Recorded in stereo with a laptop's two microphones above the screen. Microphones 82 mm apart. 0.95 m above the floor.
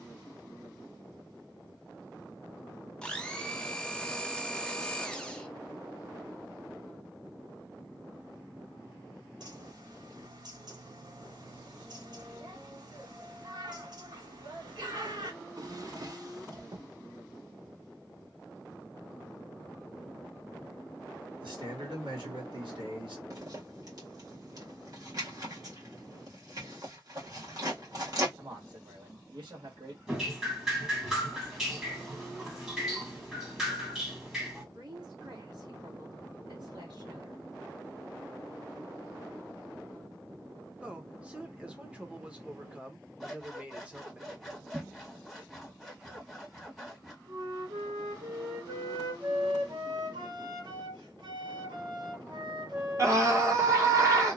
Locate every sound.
3.0 s a blender: 10° left (ahead or behind), 0.6 m
9.4 s a bird: 60° right (ahead or behind), 1.2 m
15.4 s a drawer: 50° right (ahead or behind), 0.6 m
21.4 s a man speaking: 80° right, 1.9 m
23.3 s a zipper: 50° right (ahead or behind), 1.4 m
28.4 s a man speaking: 70° right (ahead or behind), 1.6 m
30.1 s dripping: 10° right (ahead or behind), 1.2 m
34.7 s a woman speaking: 65° right (ahead or behind), 1.7 m
40.8 s a man speaking: 15° right (ahead or behind), 0.7 m
43.2 s scissors: centre (ahead or behind), 1.4 m
47.3 s a flute: 70° right (ahead or behind), 1.3 m
53.0 s a scream: 35° right (ahead or behind), 1.1 m